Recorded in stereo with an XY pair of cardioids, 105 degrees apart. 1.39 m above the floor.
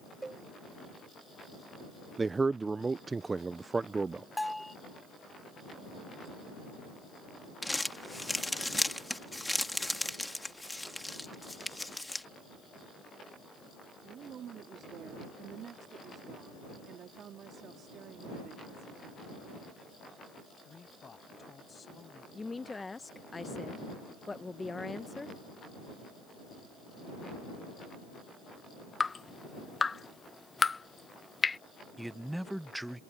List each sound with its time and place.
0.2 s a cowbell: 20° right
2.2 s a man speaking: 25° right
4.4 s a bell: 5° left
7.6 s crumpling: 5° left
14.0 s a woman speaking: 60° right
20.6 s a man speaking: 35° left
22.4 s a woman speaking: 20° left
29.0 s dripping: 25° left
32.0 s a man speaking: 5° right